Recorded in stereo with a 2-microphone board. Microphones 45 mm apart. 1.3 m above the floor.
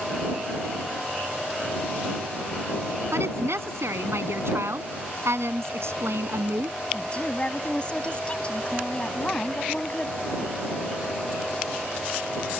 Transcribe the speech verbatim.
But it's necessary, my dear child, Adams explained unmoved. I do, but everything was so distinct and clearly outlined that one could...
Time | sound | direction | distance
3.1 | a woman speaking | 90° right | ?
6.9 | a woman speaking | 25° left (ahead or behind) | ?